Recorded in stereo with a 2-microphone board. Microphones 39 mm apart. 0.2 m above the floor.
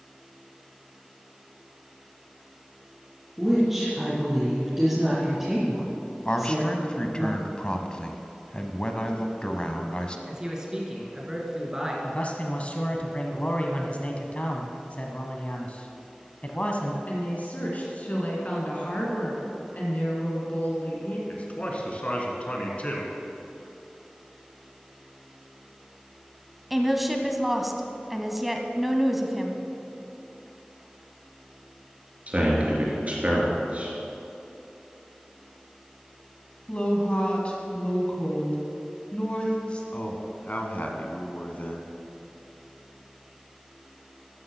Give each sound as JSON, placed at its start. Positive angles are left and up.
{"t": 3.4, "sound": "a woman speaking", "side_deg": -5, "distance_m": 3.0}
{"t": 6.2, "sound": "a man speaking", "side_deg": 25, "distance_m": 1.0}
{"t": 10.3, "sound": "a man speaking", "side_deg": -15, "distance_m": 2.5}
{"t": 12.0, "sound": "a man speaking", "side_deg": 35, "distance_m": 1.2}
{"t": 17.1, "sound": "a woman speaking", "side_deg": 40, "distance_m": 3.0}
{"t": 21.3, "sound": "a man speaking", "side_deg": 35, "distance_m": 2.0}
{"t": 26.7, "sound": "a woman speaking", "side_deg": -5, "distance_m": 1.1}
{"t": 32.3, "sound": "a man speaking", "side_deg": -40, "distance_m": 3.5}
{"t": 36.7, "sound": "a woman speaking", "side_deg": 30, "distance_m": 1.6}
{"t": 39.9, "sound": "a man speaking", "side_deg": 45, "distance_m": 1.5}